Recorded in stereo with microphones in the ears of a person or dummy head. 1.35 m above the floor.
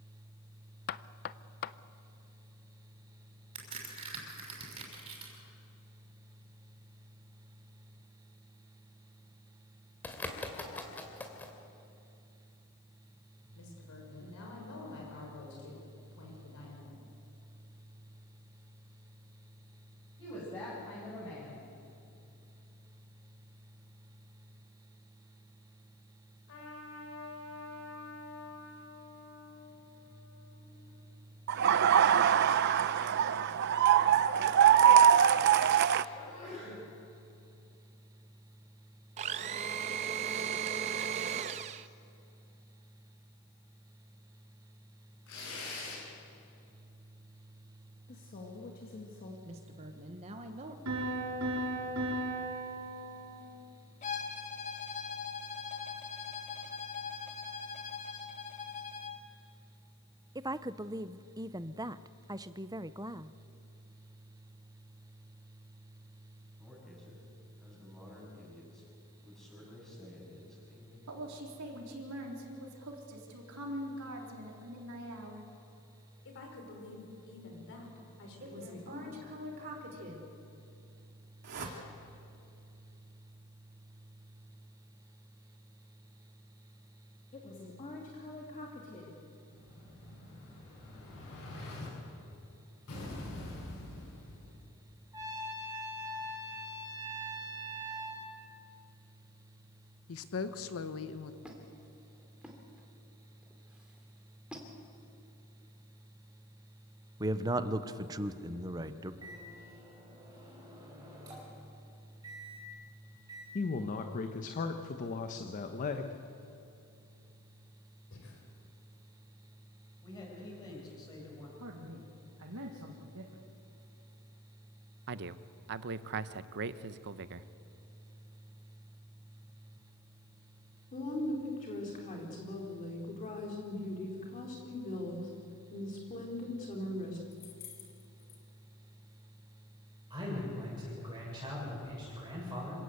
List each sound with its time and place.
0.9 s knocking: 50° left (ahead or behind), 0.5 m
3.5 s a crack: 30° right (ahead or behind), 6 m
10.0 s a bird: 10° left (ahead or behind), 2.5 m
13.6 s a woman speaking: 90° left, 6 m
20.2 s a woman speaking: 20° left (ahead or behind), 9 m
26.5 s a trumpet: 75° left (ahead or behind), 5.5 m
31.5 s laughter: 55° right (ahead or behind), 0.7 m
36.1 s a sneeze: 25° left (ahead or behind), 7.5 m
39.2 s a blender: 35° right (ahead or behind), 0.7 m
45.3 s tearing paper: 85° left, 10 m
48.1 s a woman speaking: 40° left (ahead or behind), 2.5 m
49.5 s a woman speaking: 35° right (ahead or behind), 1.3 m
50.9 s a piano: 75° right (ahead or behind), 6.5 m
54.0 s a violin: 35° left (ahead or behind), 1.3 m
60.4 s a woman speaking: 15° right (ahead or behind), 0.6 m
66.6 s a man speaking: centre (ahead or behind), 8 m
71.1 s a woman speaking: 80° right, 3.5 m
76.2 s a woman speaking: 65° left (ahead or behind), 6 m
78.4 s a woman speaking: 45° right (ahead or behind), 3.5 m
81.4 s a whoosh: 55° right (ahead or behind), 2.5 m
87.3 s a woman speaking: 30° left (ahead or behind), 3 m
89.5 s an explosion: 70° left (ahead or behind), 9.5 m
95.1 s a trumpet: 10° right (ahead or behind), 2.5 m
100.1 s a woman speaking: 70° left (ahead or behind), 1.6 m
101.5 s a squeak: 5° right (ahead or behind), 3 m
107.2 s a man speaking: 20° right (ahead or behind), 1.0 m
109.2 s a microwave: 15° right (ahead or behind), 5 m
113.5 s a man speaking: 40° left (ahead or behind), 1.2 m
118.1 s breathing: 85° left, 4.5 m
120.0 s a man speaking: 20° left (ahead or behind), 7 m
121.6 s a man speaking: 80° right, 2 m
125.1 s a man speaking: 60° right (ahead or behind), 0.8 m
130.9 s a woman speaking: 35° left (ahead or behind), 4 m
137.3 s keys jangling: 55° left (ahead or behind), 4 m
140.1 s a man speaking: 20° right (ahead or behind), 7 m